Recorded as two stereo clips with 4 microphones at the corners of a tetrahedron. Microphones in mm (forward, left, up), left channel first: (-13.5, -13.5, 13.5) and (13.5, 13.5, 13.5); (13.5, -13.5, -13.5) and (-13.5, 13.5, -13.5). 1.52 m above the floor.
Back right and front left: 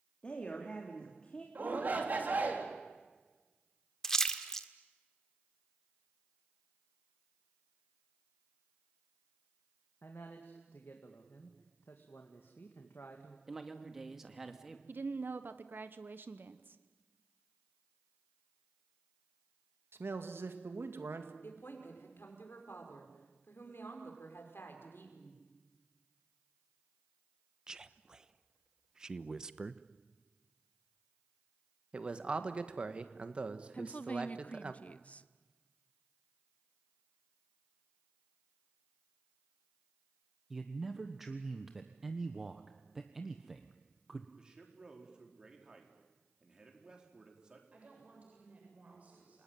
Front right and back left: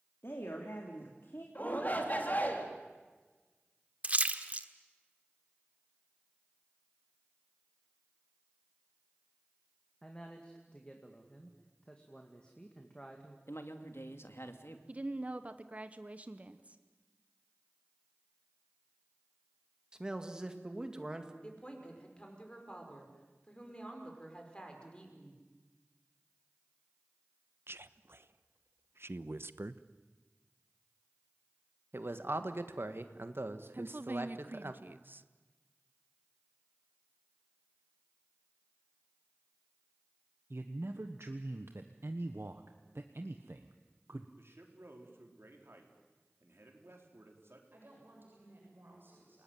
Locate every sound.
0.2 s a woman speaking: 70° right, 3 m
1.6 s a shout: straight ahead, 3.5 m
4.0 s a splash: 160° left, 1.3 m
10.0 s a man speaking: 115° right, 2 m
13.5 s a man speaking: 35° right, 2.5 m
14.9 s a woman speaking: 75° left, 1.1 m
19.9 s a man speaking: 60° left, 2 m
21.4 s a woman speaking: 110° right, 5 m
27.7 s a man speaking: 120° left, 0.9 m
31.9 s a man speaking: 110° left, 1.6 m
33.7 s a woman speaking: 170° left, 0.7 m
40.5 s a man speaking: 125° left, 1.2 m
44.4 s a man speaking: 115° left, 4.5 m
47.7 s a woman speaking: 100° left, 8 m